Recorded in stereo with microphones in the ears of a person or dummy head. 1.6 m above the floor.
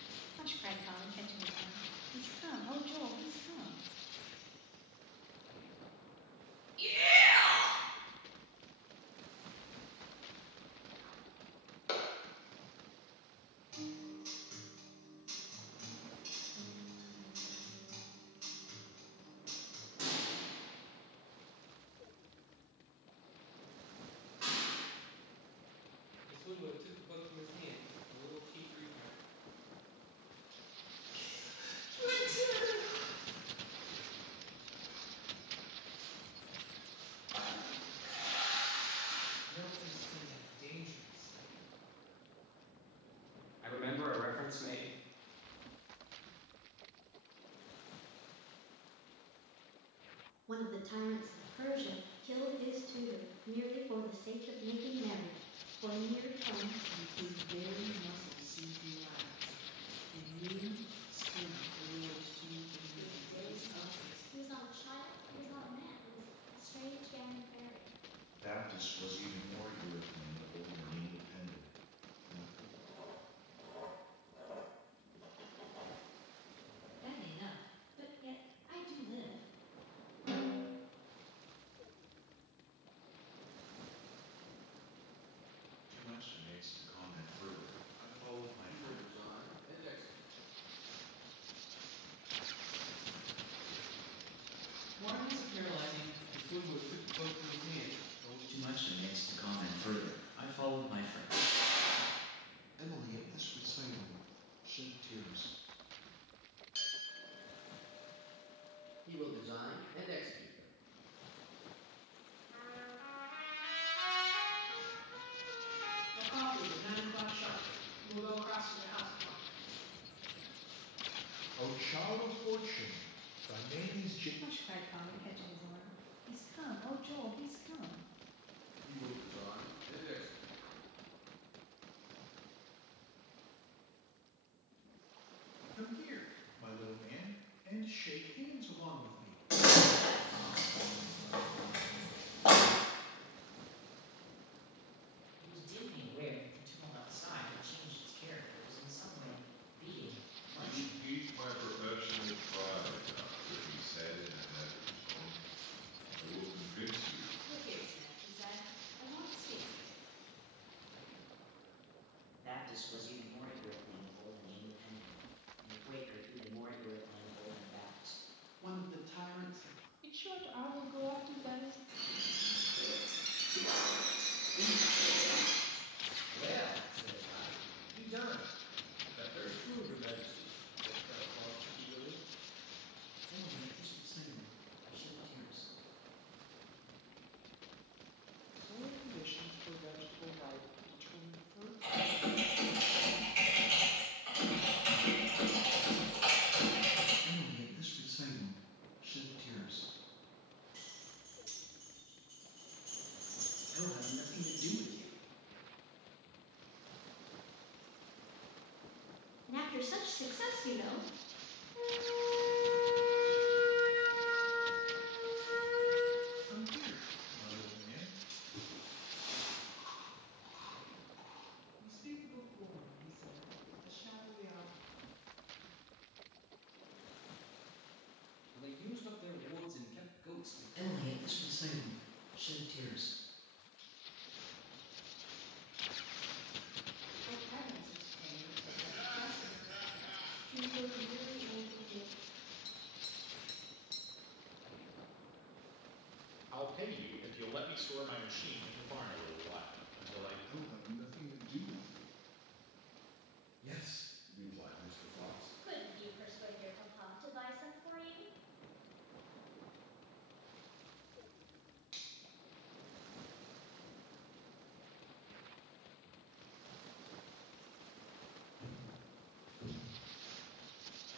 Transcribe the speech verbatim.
Sulwa took the book from his hand. A little teeth returned. No place to be that dangerous. I remember a reference made. One of the tyrants of Persia killed his tutor merely for the sake of making merry. For a mere trifle, his very muscles seemed to rise, and new strength arose to meet the needs of his puppets. He was not a child, he was not a man, he was a strange Garin fairy. Baptist was even more irreclaimable and independent. And badly enough, but yet I do live. Too much to haste to comment further. I followed my orders on and executed. Marvelous and paralyzing, the Sulwa took the book from his hand. Too much to haste to comment further. I followed my friend. Emily, at this recital, shed tears. He will design and execute them. The coffee is at nine o'clock sharp. You will go across to the house at once. O child of fortune, thy name is J- Hush, cried Polly, catching his arm. He's come. Oh, Joel, he's come. He will design and execute them. Come here, my little man, and shake hands along with me. He was dimly aware that the tumult outside had changed its character. It was in some way beating, munching. You pique my professional pride, Doctor, he said in a measured tone. I will convince you. Look here, Smith, he said. I want to speak with you. Baptist was even more irreclaimable and independent, and the Quaker even more irreclaimable than the Baptist. One of the tyrants of... In short, I will go up to Venice. Well, says I, you done it. That's very true of your majesty, said Colonel Clarkson eagerly. Emily, at this recital, shed tears. Soil conditions for vegetable life determine fertile... Emily, at this recital, shed tears. I will have nothing to do with you. And after such success, you know... Come here, my little man. We speak of a form, he said, a shadowy outline. And they used up their woods and kept goats to... Emily, at this recital, shed tears. Oh, heavens, exclaimed Matilda, pressing her hand. She was both weary and indignant. I'll pay you if you'll let me store my machine in the barn a little while, until I... I will have nothing to do with you. Yes, replied Mister Fox. Couldn't you persuade your papa to buy some for you?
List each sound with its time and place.
0.4 s a woman speaking: 5° right (ahead or behind), 0.6 m
6.8 s a shout: 70° right (ahead or behind), 0.8 m
11.9 s a clap: 55° left (ahead or behind), 0.7 m
13.7 s a guitar: 40° right (ahead or behind), 1.1 m
20.0 s a pop: 70° right (ahead or behind), 1.4 m
26.3 s a man speaking: 45° left (ahead or behind), 1.6 m
31.1 s a sneeze: 55° left (ahead or behind), 0.7 m
37.3 s a toilet flushing: 15° right (ahead or behind), 0.8 m
39.5 s a woman speaking: 55° left (ahead or behind), 1.5 m
43.6 s a man speaking: 5° left (ahead or behind), 0.6 m
50.5 s a woman speaking: 70° right (ahead or behind), 0.6 m
57.2 s a woman speaking: 30° right (ahead or behind), 0.6 m
63.0 s a woman speaking: 65° left (ahead or behind), 0.7 m
64.3 s a woman speaking: 55° left (ahead or behind), 1.1 m
68.3 s a man speaking: 55° left (ahead or behind), 1.5 m
72.7 s writing: 5° left (ahead or behind), 0.7 m
77.0 s a woman speaking: 65° right (ahead or behind), 1.7 m
80.3 s a snare drum: 80° right, 1.2 m
85.9 s a man speaking: 75° right (ahead or behind), 1.3 m
88.7 s a man speaking: 55° right (ahead or behind), 0.9 m
95.0 s a woman speaking: 55° right (ahead or behind), 0.8 m
96.3 s a man speaking: 45° left (ahead or behind), 0.8 m
98.5 s a man speaking: 80° left, 0.8 m
101.3 s an explosion: 70° right (ahead or behind), 1.9 m
102.8 s a man speaking: 15° right (ahead or behind), 0.7 m
106.8 s a clink: 10° left (ahead or behind), 1.0 m
109.1 s a man speaking: 60° right (ahead or behind), 0.6 m
112.5 s a trumpet: 70° left (ahead or behind), 0.9 m
116.1 s a woman speaking: 85° right, 1.4 m
121.6 s a man speaking: 50° left (ahead or behind), 0.6 m
124.4 s a woman speaking: 15° left (ahead or behind), 1.1 m
128.9 s a man speaking: 75° right (ahead or behind), 0.7 m
135.8 s a man speaking: 65° left (ahead or behind), 1.1 m
139.5 s a door slam: 65° left (ahead or behind), 1.0 m
145.4 s a man speaking: 50° right (ahead or behind), 1.7 m
150.6 s a man speaking: 85° right, 1.9 m
157.4 s a woman speaking: 60° right (ahead or behind), 0.9 m
162.4 s a man speaking: 55° right (ahead or behind), 1.1 m
168.6 s a woman speaking: 60° right (ahead or behind), 1.1 m
170.0 s a woman speaking: 20° right (ahead or behind), 0.6 m
171.9 s a bird: 75° right (ahead or behind), 0.9 m
174.6 s crushing: 50° right (ahead or behind), 1.9 m
176.3 s a man speaking: 45° right (ahead or behind), 1.6 m
179.3 s a man speaking: 65° left (ahead or behind), 0.5 m
183.3 s a man speaking: 80° left, 0.9 m
188.6 s a woman speaking: 20° left (ahead or behind), 0.6 m
191.8 s typing on a keyboard: 75° right (ahead or behind), 1.6 m
197.2 s a man speaking: 55° left (ahead or behind), 0.8 m
200.7 s keys jangling: 55° right (ahead or behind), 1.8 m
203.7 s a man speaking: 60° left (ahead or behind), 0.8 m
209.5 s a woman speaking: 60° left (ahead or behind), 0.6 m
211.7 s a flute: 60° right (ahead or behind), 1.7 m
216.5 s a man speaking: 80° right, 1.4 m
218.3 s a splash: 50° left (ahead or behind), 1.7 m
219.7 s chewing: 20° left (ahead or behind), 0.8 m
221.8 s a woman speaking: 85° right, 1.6 m
228.5 s a man speaking: 25° left (ahead or behind), 0.7 m
230.8 s a man speaking: 40° left (ahead or behind), 1.6 m
237.2 s a woman speaking: 75° right (ahead or behind), 1.7 m
238.7 s laughter: 70° right (ahead or behind), 1.8 m
240.5 s a woman speaking: 50° right (ahead or behind), 0.9 m
242.7 s tapping: 30° left (ahead or behind), 0.6 m
246.5 s a man speaking: 20° right (ahead or behind), 0.7 m
250.5 s a man speaking: 30° right (ahead or behind), 1.3 m
253.6 s a man speaking: 65° right (ahead or behind), 0.6 m
255.6 s a woman speaking: 50° right (ahead or behind), 0.8 m
261.9 s a finger snap: 35° right (ahead or behind), 0.7 m
268.6 s a thud: 45° right (ahead or behind), 1.9 m